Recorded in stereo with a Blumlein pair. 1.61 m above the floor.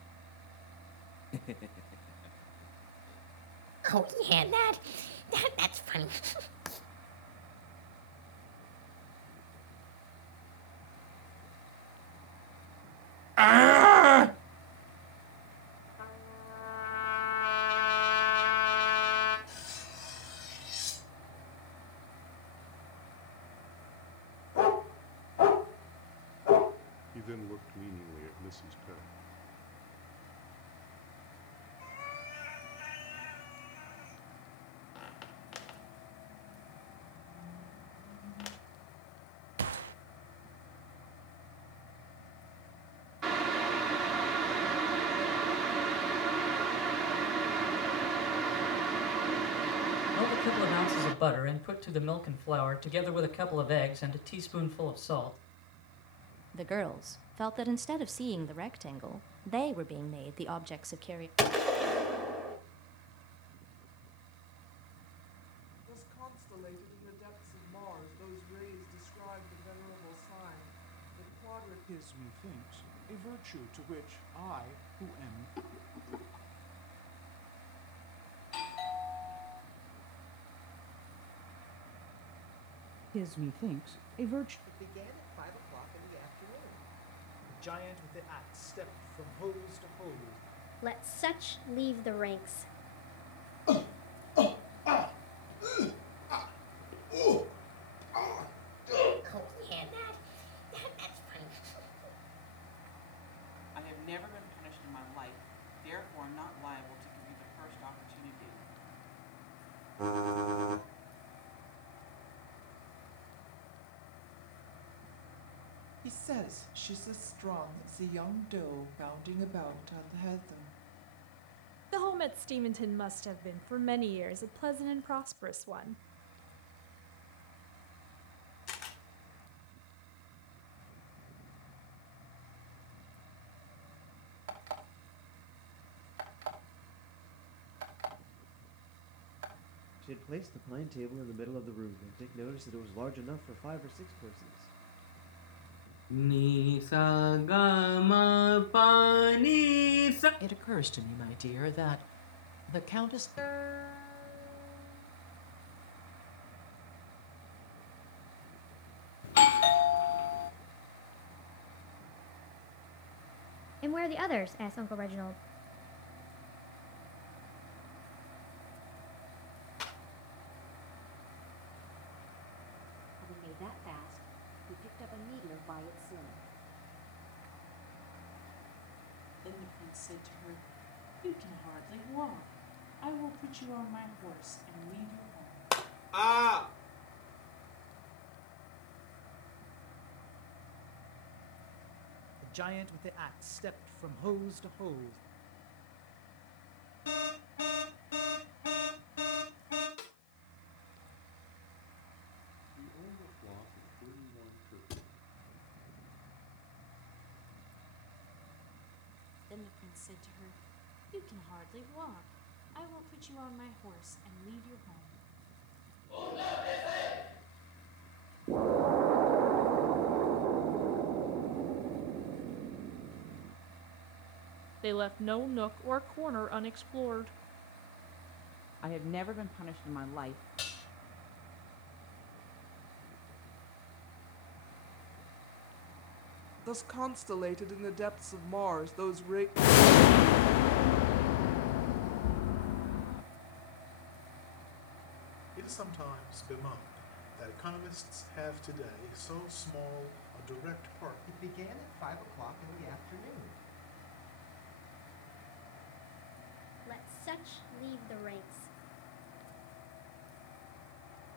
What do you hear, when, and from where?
1.3 s laughter: 30° left, 0.9 m; by 3.2 s 40° left, 2 m
3.8 s laughter: 60° right, 0.6 m
6.7 s writing: 5° right, 1.2 m
13.4 s a shout: 45° right, 0.7 m
16.0 s a trumpet: 55° left, 3.5 m
19.5 s cutlery clinking: 30° left, 4.5 m
24.6 s a dog barking: 55° left, 4 m
27.1 s a man speaking: 5° right, 1.4 m
31.8 s a cat meowing: 55° left, 4 m
35.0 s a squeak: 30° left, 1.8 m
39.6 s a gunshot: 70° right, 0.5 m
43.2 s boiling: 20° right, 1.8 m
50.1 s a man speaking: 40° left, 3.5 m
56.5 s a woman speaking: 20° right, 0.9 m
61.4 s a gunshot: 5° right, 3 m
65.9 s a woman speaking: 40° left, 3.5 m
71.9 s a woman speaking: 30° right, 1.6 m
75.6 s a rattle: 20° left, 2.5 m
78.4 s a doorbell: 30° left, 5 m
83.1 s a woman speaking: 25° right, 0.8 m
84.7 s a man speaking: 50° right, 2.5 m
87.5 s a man speaking: 25° left, 3 m
90.8 s a woman speaking: 50° left, 1.0 m
93.7 s a shout: 60° left, 1.6 m
99.2 s laughter: 35° right, 3 m
103.8 s a woman speaking: 35° left, 4.5 m
110.0 s typing on a keyboard: 30° right, 2.5 m
116.0 s a woman speaking: 60° right, 1.8 m
121.9 s a woman speaking: 55° right, 0.7 m
128.7 s a camera shutter: 35° left, 2.5 m
134.5 s an alarm clock: 55° right, 2.5 m
140.0 s a man speaking: 20° right, 1.1 m
146.1 s singing: 60° left, 1.3 m
150.4 s a woman speaking: 55° left, 1.1 m
153.4 s a guitar: 30° left, 2.5 m
159.2 s a doorbell: 60° left, 0.7 m
163.8 s a woman speaking: 5° left, 0.7 m
169.8 s a clap: 25° left, 4.5 m
173.2 s a woman speaking: 30° right, 2 m
179.4 s a woman speaking: 35° left, 4.5 m
185.7 s a scream: 20° left, 3 m
192.4 s a man speaking: 50° right, 0.8 m
197.1 s an alarm: 65° left, 2 m
200.0 s a snare drum: 45° left, 4 m
202.8 s a man speaking: 50° left, 2 m
204.9 s a thud: 35° left, 4.5 m
209.5 s a woman speaking: straight ahead, 2.5 m
216.1 s a shout: 35° left, 5 m
218.5 s an explosion: 35° right, 1.0 m
224.8 s a woman speaking: 40° right, 0.6 m
228.8 s a woman speaking: 25° left, 0.9 m
230.6 s dishes clattering: 35° left, 5 m
236.7 s a woman speaking: 15° right, 1.1 m
239.6 s a whoosh: 50° left, 0.5 m
245.6 s a man speaking: 35° left, 4.5 m
251.3 s a man speaking: 50° left, 4.5 m
256.9 s a woman speaking: 50° left, 1.6 m